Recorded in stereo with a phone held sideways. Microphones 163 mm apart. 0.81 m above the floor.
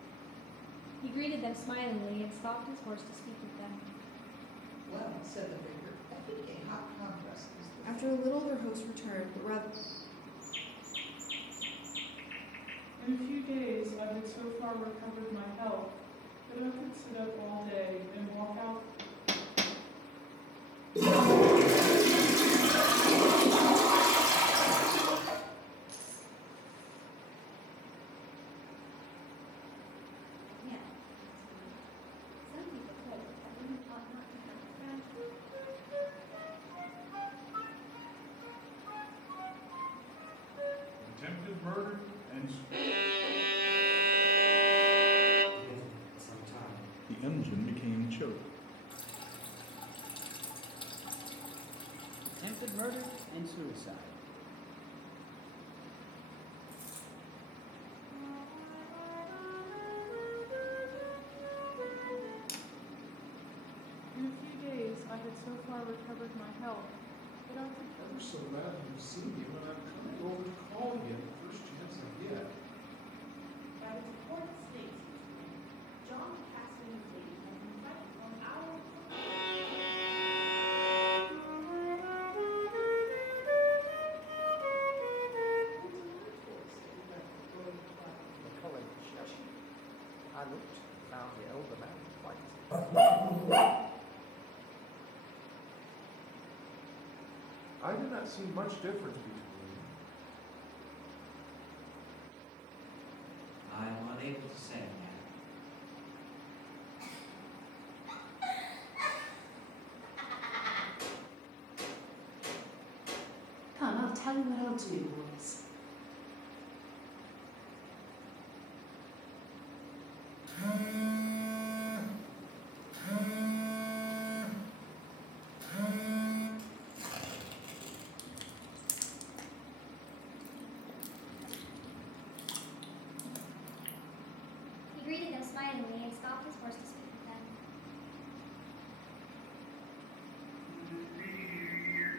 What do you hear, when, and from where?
1.0 s a woman speaking: 30° left (ahead or behind), 0.6 m
4.9 s a woman speaking: 70° right (ahead or behind), 3.5 m
7.8 s a woman speaking: 50° left (ahead or behind), 0.9 m
9.7 s a bird: 15° left (ahead or behind), 0.9 m
13.0 s a woman speaking: 65° right (ahead or behind), 2.0 m
19.0 s hammering: 45° right (ahead or behind), 0.6 m
20.9 s a toilet flushing: 20° right (ahead or behind), 1.1 m
25.9 s a dropped coin: 75° right (ahead or behind), 1.5 m
30.5 s a woman speaking: 55° right (ahead or behind), 1.4 m
35.1 s a flute: 30° right (ahead or behind), 0.6 m
41.0 s a man speaking: 10° right (ahead or behind), 1.9 m
42.7 s a violin: 65° right (ahead or behind), 0.6 m
45.5 s a man speaking: 55° left (ahead or behind), 1.8 m
47.1 s a man speaking: 45° left (ahead or behind), 0.7 m
48.9 s dripping: 30° left (ahead or behind), 0.6 m
52.2 s a man speaking: 25° right (ahead or behind), 0.6 m
56.7 s a dropped coin: 70° left (ahead or behind), 3 m
58.1 s a flute: 35° right (ahead or behind), 0.7 m
62.5 s a camera shutter: 70° left (ahead or behind), 0.6 m
64.1 s a woman speaking: 15° left (ahead or behind), 0.9 m
68.0 s a man speaking: 70° right (ahead or behind), 2 m
73.8 s a woman speaking: 60° right (ahead or behind), 3.5 m
79.1 s a violin: 25° left (ahead or behind), 1.6 m
81.3 s a flute: 45° right (ahead or behind), 0.7 m
85.8 s a woman speaking: 55° left (ahead or behind), 2.5 m
88.4 s a man speaking: 15° left (ahead or behind), 0.8 m
92.7 s a dog barking: 20° left (ahead or behind), 0.9 m
97.8 s a man speaking: 20° right (ahead or behind), 1.1 m
103.6 s a man speaking: 65° right (ahead or behind), 3 m
107.0 s a giggle: 75° left (ahead or behind), 2.5 m
111.0 s a gunshot: 75° left (ahead or behind), 4 m
113.8 s a woman speaking: 20° right (ahead or behind), 1.4 m
120.5 s a phone buzzing: 25° right (ahead or behind), 0.8 m
126.6 s tearing paper: 30° right (ahead or behind), 0.8 m
128.2 s crushing: 25° left (ahead or behind), 0.6 m
134.9 s a woman speaking: 70° left (ahead or behind), 1.3 m
140.6 s singing: 65° left (ahead or behind), 4 m